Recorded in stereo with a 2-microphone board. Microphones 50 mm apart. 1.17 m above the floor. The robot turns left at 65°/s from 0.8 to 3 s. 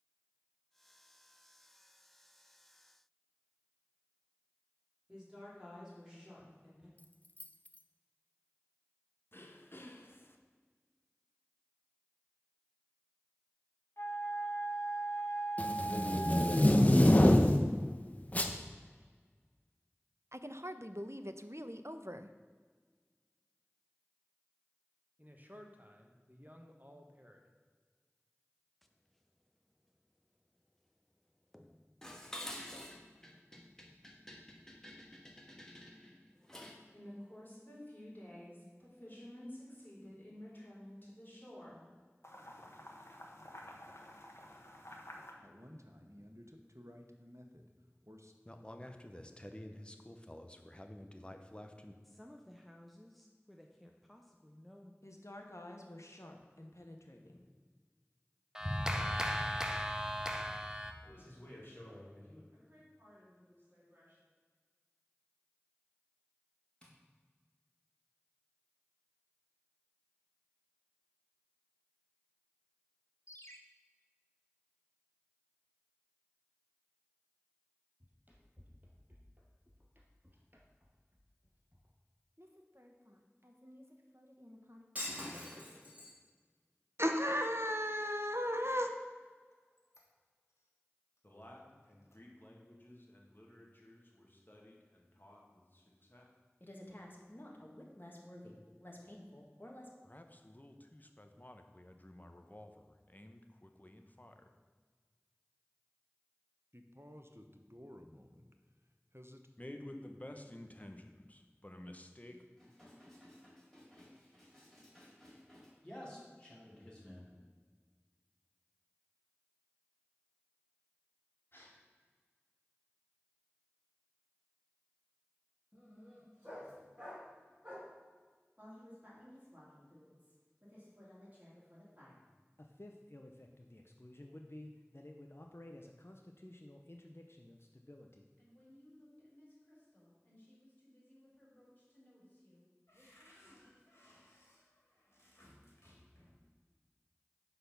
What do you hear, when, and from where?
5.1 s a woman speaking: 15° right (ahead or behind), 3.5 m
7.0 s keys jangling: 30° left (ahead or behind), 0.5 m
9.3 s throat clearing: 50° left (ahead or behind), 0.7 m
14.0 s a flute: 60° left (ahead or behind), 1.0 m
15.6 s tape being pulled: 30° left (ahead or behind), 0.7 m
20.3 s a woman speaking: 70° right (ahead or behind), 0.5 m
25.2 s a man speaking: 35° right (ahead or behind), 1.1 m
28.8 s tapping: centre (ahead or behind), 0.6 m
32.0 s dishes clattering: 10° left (ahead or behind), 1.1 m
36.9 s a woman speaking: 40° left (ahead or behind), 4 m
42.2 s boiling: 60° left (ahead or behind), 1.2 m
45.4 s a man speaking: 85° right, 0.9 m
48.5 s a man speaking: 20° left (ahead or behind), 0.8 m
52.0 s a woman speaking: centre (ahead or behind), 0.7 m
55.0 s a woman speaking: 90° left, 1.2 m
58.5 s a clap: 15° right (ahead or behind), 0.6 m
61.0 s a man speaking: 45° left (ahead or behind), 3.5 m
62.5 s a woman speaking: 40° right (ahead or behind), 4 m
66.8 s tapping: 20° left (ahead or behind), 2 m
73.3 s a ringtone: 65° left (ahead or behind), 0.8 m
78.0 s running footsteps: 35° right (ahead or behind), 2.5 m; by 81.9 s 40° right (ahead or behind), 1.4 m
82.4 s a woman speaking: 55° right (ahead or behind), 1.1 m
85.0 s breaking glass: 30° right (ahead or behind), 3.5 m
87.0 s a scream: 60° right (ahead or behind), 0.8 m
89.5 s a squeak: 75° left (ahead or behind), 1.6 m
91.2 s a man speaking: 45° left (ahead or behind), 1.8 m
96.6 s a woman speaking: 45° left (ahead or behind), 1.7 m
100.0 s a man speaking: 35° left (ahead or behind), 0.8 m
106.7 s a man speaking: 60° right (ahead or behind), 0.8 m
109.6 s a man speaking: 30° left (ahead or behind), 0.9 m
112.6 s dishes clattering: centre (ahead or behind), 4 m
115.8 s a man speaking: 20° left (ahead or behind), 3 m
121.5 s a gasp: 50° left (ahead or behind), 1.9 m
125.7 s a dog barking: 20° right (ahead or behind), 4.5 m
128.6 s a woman speaking: 35° right (ahead or behind), 2.5 m
132.6 s a man speaking: 55° left (ahead or behind), 0.6 m
138.4 s a woman speaking: 35° left (ahead or behind), 4.5 m
142.9 s a cupboard door: 65° left (ahead or behind), 2.5 m